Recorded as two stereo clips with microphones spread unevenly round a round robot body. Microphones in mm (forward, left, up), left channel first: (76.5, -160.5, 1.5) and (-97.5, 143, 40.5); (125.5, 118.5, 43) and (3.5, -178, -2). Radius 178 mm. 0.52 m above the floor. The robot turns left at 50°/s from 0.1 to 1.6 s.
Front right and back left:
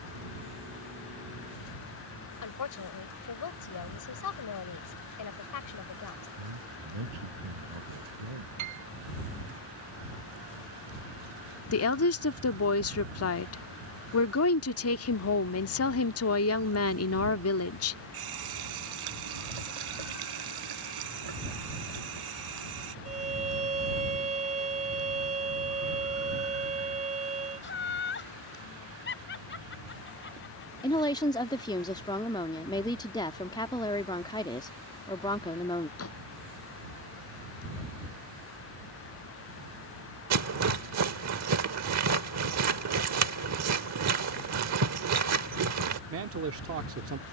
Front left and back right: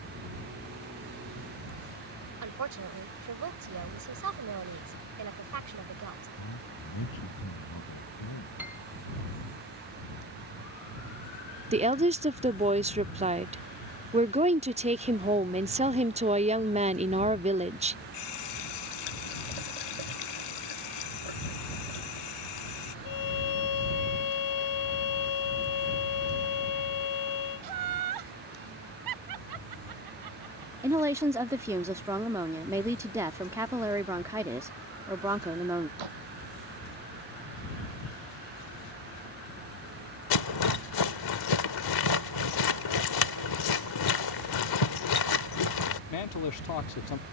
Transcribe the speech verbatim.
Unfortunately, Trivulzio misses himself in Veronese, in a perfection of the Gods. The eldest of the boys replied, "We're going to take him home and sell him to a young man in our village." Inhalations of the fumes of strong ammonia may lead to death from capillary bronchitis or bronchopneumonia. Mantelish talks at some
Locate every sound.
2.4 s a woman speaking: 90° right
6.4 s a man speaking: 110° left
8.6 s a piano: 160° left
11.7 s a woman speaking: 60° right
18.1 s a running tap: 90° left
23.1 s a violin: 50° left
27.6 s laughter: 115° right
30.8 s a woman speaking: 85° right
36.0 s a door slam: 110° right
40.3 s a rattle: 75° left
46.1 s a man speaking: 70° left